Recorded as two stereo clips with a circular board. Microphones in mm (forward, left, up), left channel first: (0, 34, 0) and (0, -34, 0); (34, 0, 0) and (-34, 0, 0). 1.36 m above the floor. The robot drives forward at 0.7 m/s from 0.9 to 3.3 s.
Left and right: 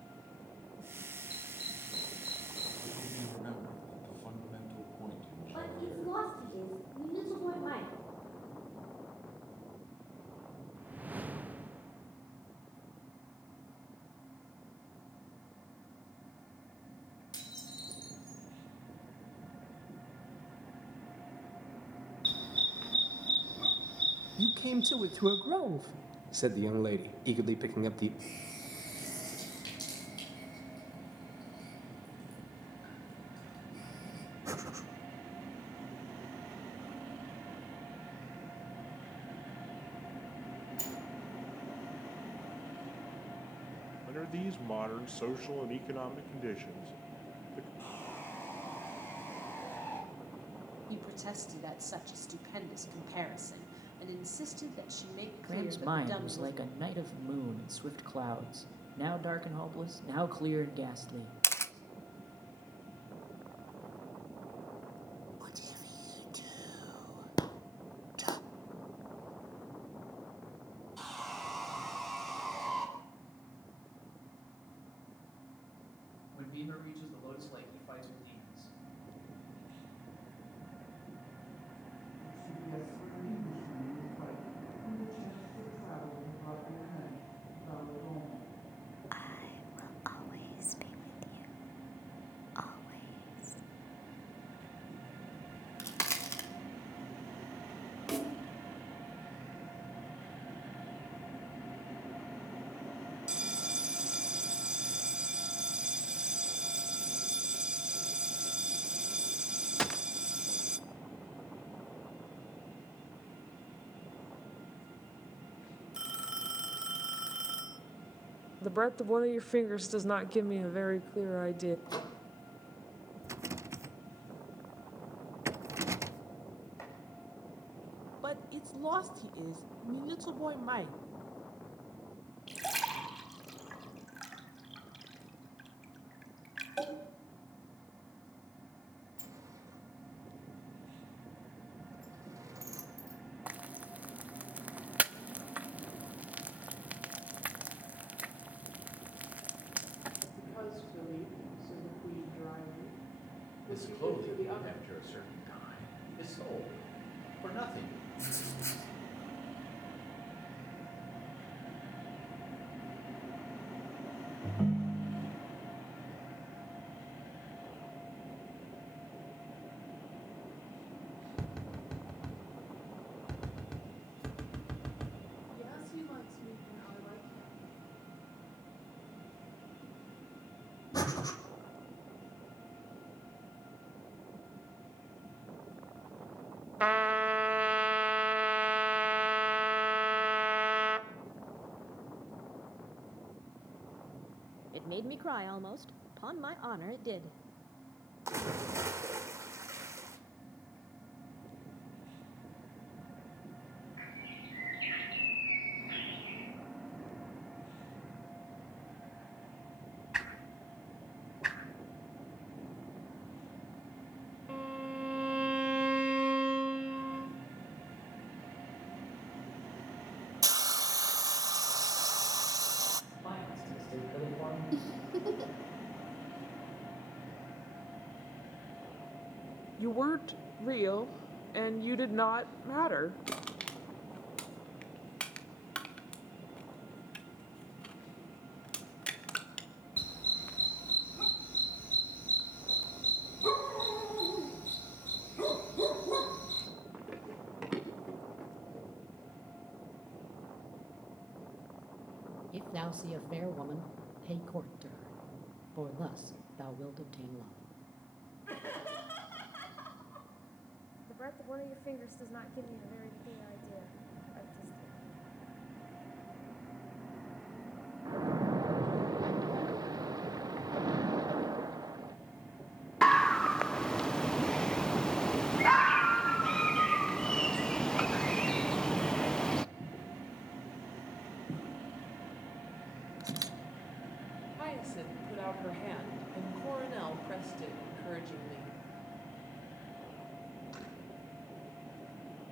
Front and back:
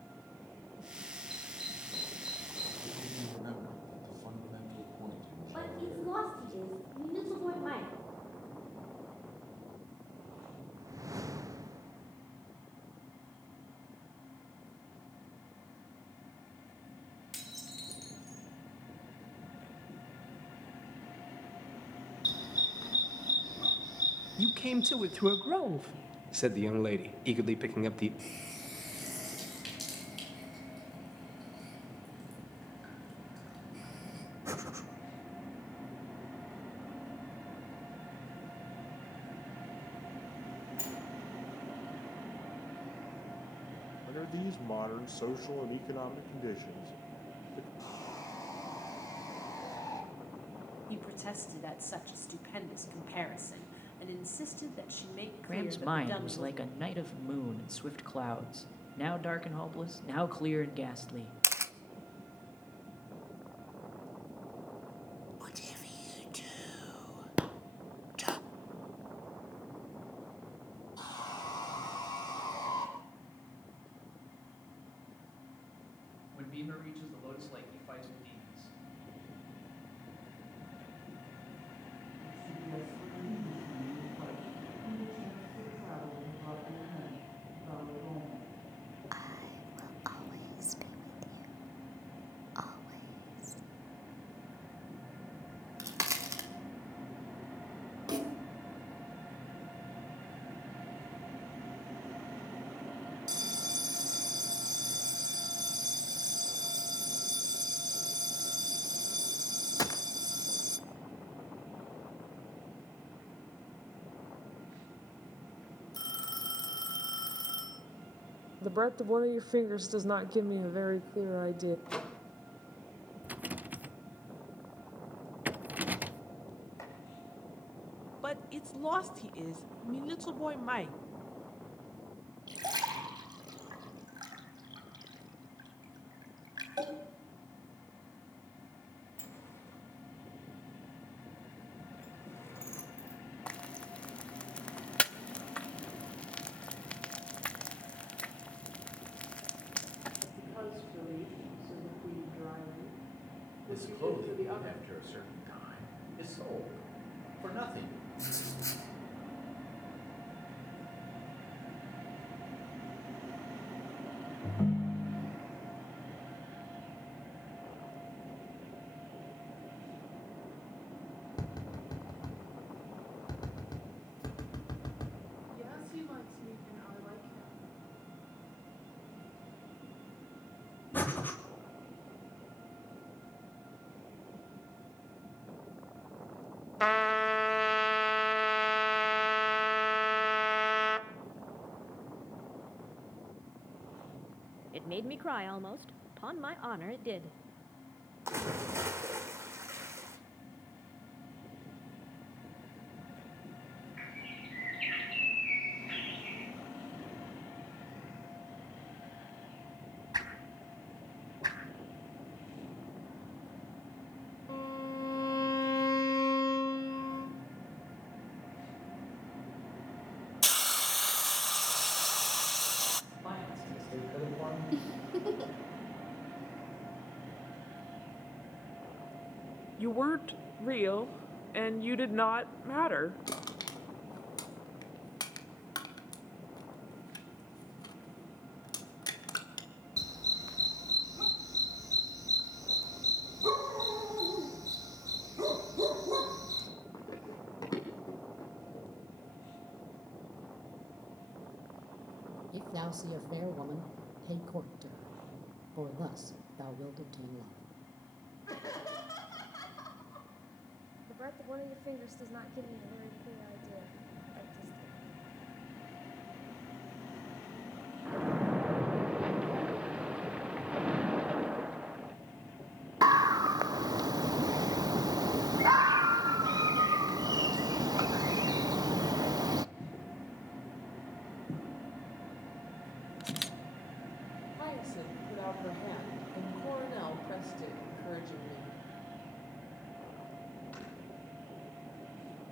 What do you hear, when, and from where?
1.3 s a dog barking: 100° left, 10 m; by 2.7 s 105° left, 10 m
2.8 s a man speaking: 155° left, 6.5 m
5.5 s a woman speaking: 80° left, 5 m
10.8 s a whoosh: 155° right, 0.7 m
17.3 s dishes clattering: 90° left, 4.5 m
22.2 s a dog barking: 20° left, 6 m
24.4 s a man speaking: 100° right, 1.6 m
28.2 s a running tap: 90° left, 9.5 m
34.5 s breathing: 130° right, 2 m
40.8 s a sliding door: 125° left, 5.5 m
44.1 s a man speaking: 15° left, 1.9 m
47.8 s sawing: 35° left, 6 m
50.9 s a woman speaking: 55° right, 2.5 m
55.5 s a man speaking: 75° right, 1.7 m
61.4 s a camera shutter: 135° left, 0.7 m
65.4 s whispering: 85° right, 0.8 m
67.4 s an explosion: 110° left, 0.7 m
71.0 s sawing: 5° left, 9 m
76.3 s a man speaking: 80° left, 9 m
82.2 s a woman speaking: 105° left, 9 m
89.1 s whispering: 145° left, 0.8 m
95.5 s a crack: 140° left, 3 m
98.1 s a snare drum: straight behind, 4.5 m
103.3 s a bell: 165° right, 0.6 m
109.8 s a gunshot: 15° left, 1.0 m
115.9 s a phone ringing: 10° right, 3.5 m
118.6 s a woman speaking: 175° left, 0.7 m
121.9 s a microwave: 80° left, 1.5 m
123.2 s a rattle: 120° right, 0.5 m
126.8 s chopping: 45° left, 8 m
128.2 s a woman speaking: 80° right, 1.1 m
132.5 s a splash: straight behind, 4.5 m
139.2 s a sliding door: 50° right, 4 m
143.5 s frying: 50° right, 0.8 m
150.4 s a woman speaking: 120° left, 4 m
153.7 s a man speaking: 130° left, 7 m
158.2 s writing: 40° left, 5 m
164.4 s a ringtone: 20° left, 0.6 m
171.4 s tapping: 10° left, 3.5 m
175.5 s a woman speaking: 110° left, 6.5 m
180.9 s breathing: 65° left, 3 m
186.8 s a trumpet: 85° right, 1.2 m
194.7 s a woman speaking: 115° right, 0.8 m
198.3 s a splash: 130° right, 2 m
204.0 s a bird: 85° left, 6 m
210.1 s a whoosh: 170° right, 4 m
214.5 s a violin: 15° right, 2.5 m
220.4 s a hiss: 85° right, 0.7 m
223.1 s a man speaking: 95° left, 7 m
224.7 s a giggle: 105° right, 4.5 m
229.8 s a woman speaking: 65° left, 0.6 m
233.3 s crushing: 15° left, 1.6 m
240.0 s a dog barking: 150° left, 3 m
246.9 s running footsteps: 10° right, 4.5 m; by 248.8 s 5° left, 4 m
252.5 s a man speaking: 160° right, 2 m
258.5 s laughter: 35° left, 2.5 m
261.1 s a woman speaking: 145° left, 2 m
268.1 s a splash: 105° right, 0.9 m
273.0 s a scream: 170° left, 0.8 m
279.8 s footsteps: 50° left, 7.5 m; by 283.5 s 30° left, 6 m
283.2 s a camera shutter: 90° right, 1.0 m
284.6 s a woman speaking: 10° left, 5 m
290.7 s snoring: 70° left, 10 m